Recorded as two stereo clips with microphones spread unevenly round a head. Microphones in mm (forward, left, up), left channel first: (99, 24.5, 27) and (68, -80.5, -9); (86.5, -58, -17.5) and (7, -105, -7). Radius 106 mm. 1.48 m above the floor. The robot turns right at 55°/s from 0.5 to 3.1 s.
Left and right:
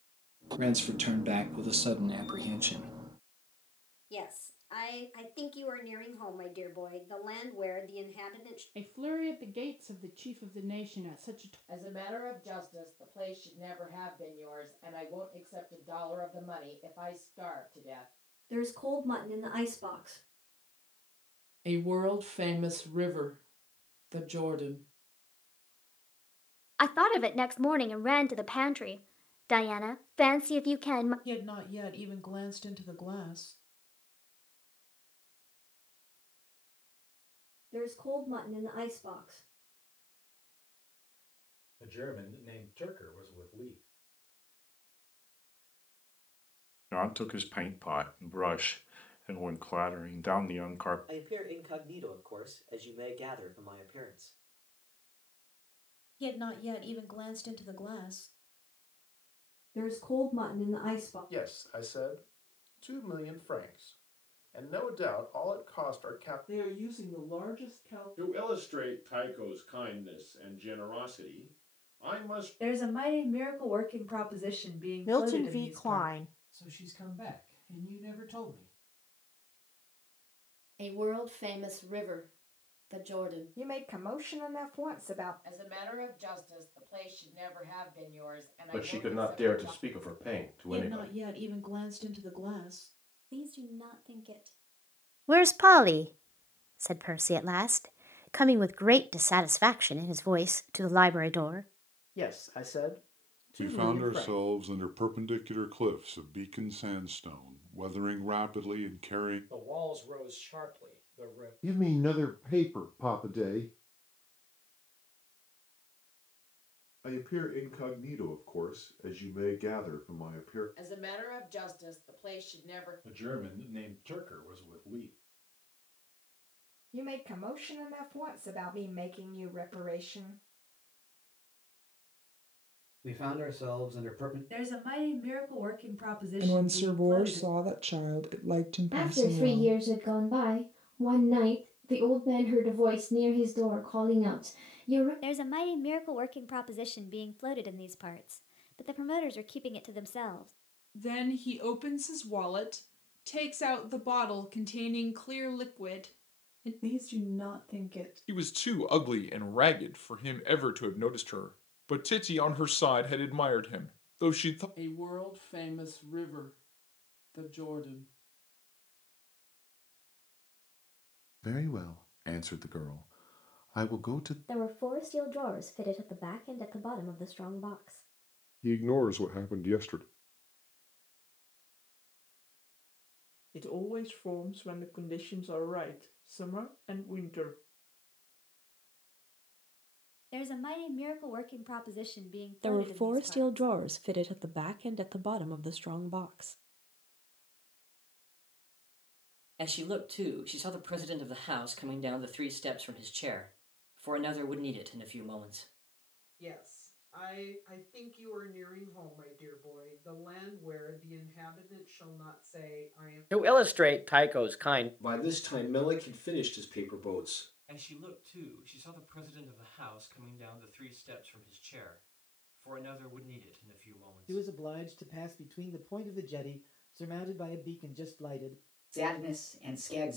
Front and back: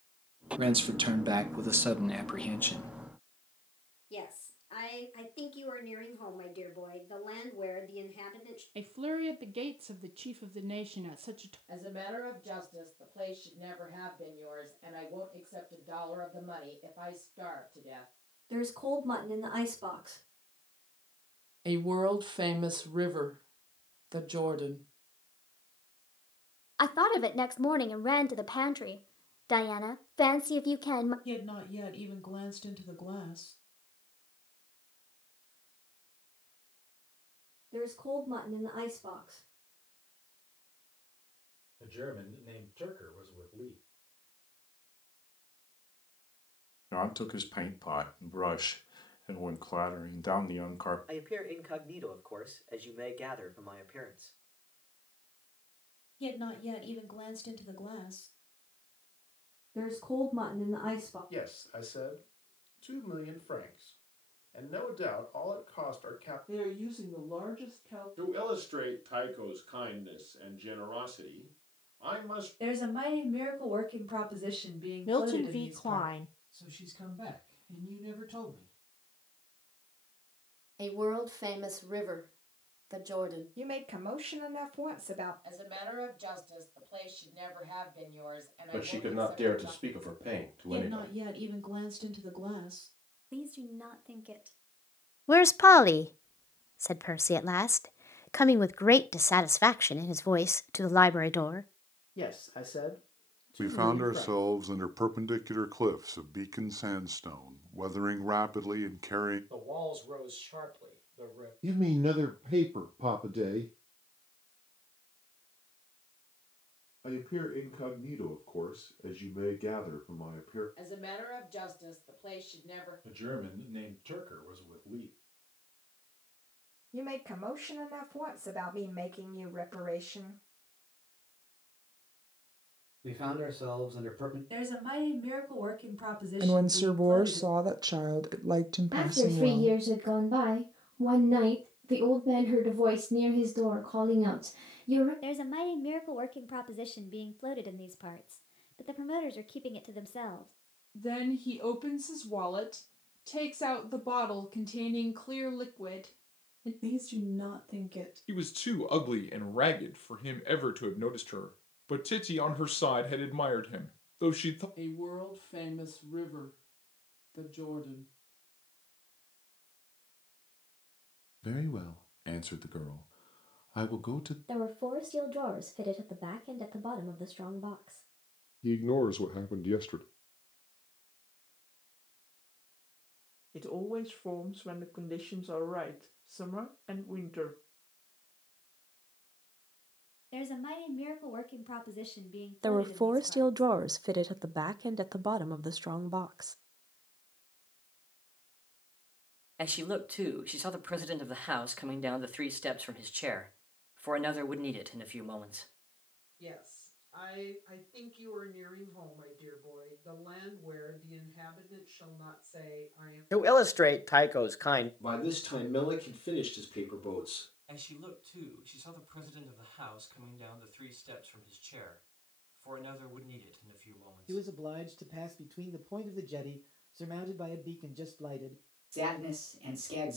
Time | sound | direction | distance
0.6 | a man speaking | 150° right | 1.6 m
4.1 | a woman speaking | 45° left | 3 m
8.8 | a woman speaking | 155° right | 0.8 m
11.7 | a woman speaking | straight behind | 2.5 m
18.5 | a woman speaking | 140° right | 4.5 m
21.6 | a woman speaking | 120° right | 2.0 m
26.8 | a woman speaking | 10° right | 1.0 m
31.2 | a woman speaking | 35° left | 2.5 m
37.7 | a woman speaking | 135° right | 4 m
41.8 | a man speaking | 140° left | 5 m
46.9 | a man speaking | 5° right | 1.7 m
51.1 | a man speaking | 80° right | 4 m
56.2 | a woman speaking | 40° left | 3 m
59.8 | a woman speaking | 130° left | 2.5 m
61.3 | a man speaking | 40° left | 3 m
66.5 | a woman speaking | 125° left | 3 m
68.2 | a man speaking | 155° right | 3 m
72.6 | a woman speaking | 165° left | 5 m
75.1 | a woman speaking | 30° left | 0.6 m
76.5 | a man speaking | 155° left | 6 m
80.8 | a woman speaking | 105° right | 2.5 m
83.6 | a woman speaking | straight behind | 1.1 m
85.4 | a woman speaking | 145° right | 7 m
88.7 | a man speaking | 165° left | 2.5 m
90.7 | a woman speaking | 160° right | 4 m
93.3 | a woman speaking | 75° right | 2.5 m
95.3 | a woman speaking | 30° right | 0.6 m
102.2 | a man speaking | 50° left | 1.3 m
103.6 | a man speaking | 100° right | 0.9 m
109.5 | a man speaking | 155° right | 6 m
111.6 | a man speaking | 165° left | 0.7 m
117.0 | a man speaking | 80° left | 1.7 m
120.8 | a woman speaking | 90° left | 3.5 m
123.0 | a man speaking | 160° right | 5 m
126.9 | a woman speaking | 95° right | 2 m
133.0 | a man speaking | 165° right | 4 m
134.5 | a woman speaking | 140° right | 6.5 m
136.4 | a woman speaking | 105° right | 0.7 m
138.9 | a woman speaking | 165° right | 2 m
145.2 | a woman speaking | 75° left | 0.7 m
150.9 | a woman speaking | 100° left | 1.3 m
156.8 | a woman speaking | 170° left | 3 m
158.3 | a man speaking | 60° left | 0.9 m
164.8 | a woman speaking | 40° left | 2.5 m
171.4 | a man speaking | 15° left | 1.0 m
174.5 | a woman speaking | 150° left | 1.2 m
178.6 | a man speaking | 30° left | 0.6 m
183.5 | a woman speaking | 125° left | 1.3 m
190.3 | a woman speaking | 40° left | 2.0 m
192.6 | a woman speaking | 105° right | 0.7 m
199.6 | a man speaking | 80° right | 2 m
206.4 | a woman speaking | 165° left | 5.5 m
213.3 | a man speaking | 25° right | 1.0 m
215.0 | a man speaking | 80° left | 3 m
217.7 | a man speaking | 145° right | 7 m
224.3 | a man speaking | 140° left | 1.2 m
228.9 | a man speaking | 170° right | 4 m